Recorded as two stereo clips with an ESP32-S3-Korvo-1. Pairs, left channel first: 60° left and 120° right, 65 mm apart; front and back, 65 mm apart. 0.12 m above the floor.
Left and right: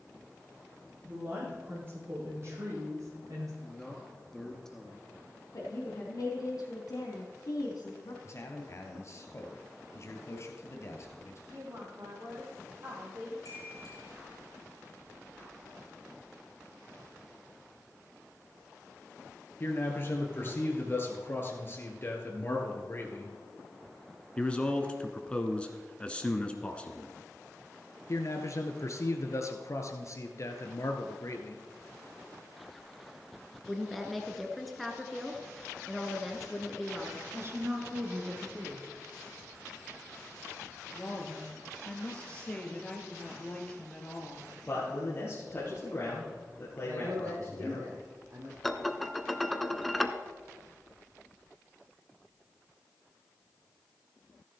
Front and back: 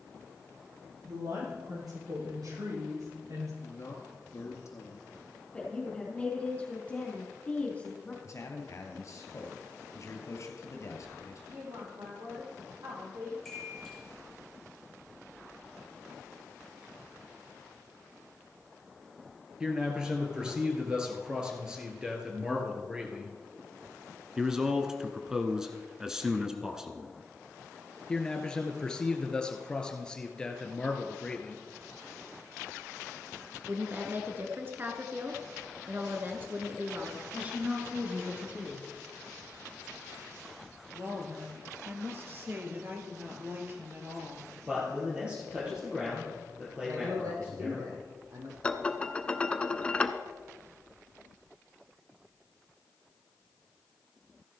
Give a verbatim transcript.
The life principle in trees is not fertile. But you have made it into a den of thieves and robbers. Examine Alan spoke. Drew closer to the desk, please. You want my word? I'll wait. Here Napishtim perceived the vessel crossing the sea of death and marveled greatly. He resolved to propose as soon as possible. Here Napishtim perceived the vessel crossing the sea of death and marveled greatly. Wouldn't that make a difference, Copperfield? At all events, wouldn't it be like? I should not told you that it is. Walter, I must say that I do not like him at all. But when the nest touches the ground, the playground is never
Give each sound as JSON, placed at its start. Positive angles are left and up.
{"t": 1.0, "sound": "a woman speaking", "azimuth_deg": 180, "distance_m": 6.5}
{"t": 3.6, "sound": "a man speaking", "azimuth_deg": -20, "distance_m": 1.8}
{"t": 5.5, "sound": "a woman speaking", "azimuth_deg": 70, "distance_m": 3.5}
{"t": 8.2, "sound": "a man speaking", "azimuth_deg": 25, "distance_m": 2.0}
{"t": 11.5, "sound": "a woman speaking", "azimuth_deg": -170, "distance_m": 4.5}
{"t": 13.4, "sound": "a chime", "azimuth_deg": 90, "distance_m": 4.5}
{"t": 19.6, "sound": "a man speaking", "azimuth_deg": 105, "distance_m": 2.5}
{"t": 24.4, "sound": "a man speaking", "azimuth_deg": 110, "distance_m": 1.3}
{"t": 28.1, "sound": "a man speaking", "azimuth_deg": 75, "distance_m": 1.6}
{"t": 33.7, "sound": "a woman speaking", "azimuth_deg": 150, "distance_m": 1.4}
{"t": 37.3, "sound": "a woman speaking", "azimuth_deg": -130, "distance_m": 2.0}
{"t": 40.9, "sound": "a woman speaking", "azimuth_deg": 130, "distance_m": 2.0}
{"t": 44.7, "sound": "a man speaking", "azimuth_deg": 105, "distance_m": 3.5}
{"t": 46.8, "sound": "a man speaking", "azimuth_deg": -155, "distance_m": 5.0}
{"t": 48.6, "sound": "dishes clattering", "azimuth_deg": -30, "distance_m": 0.7}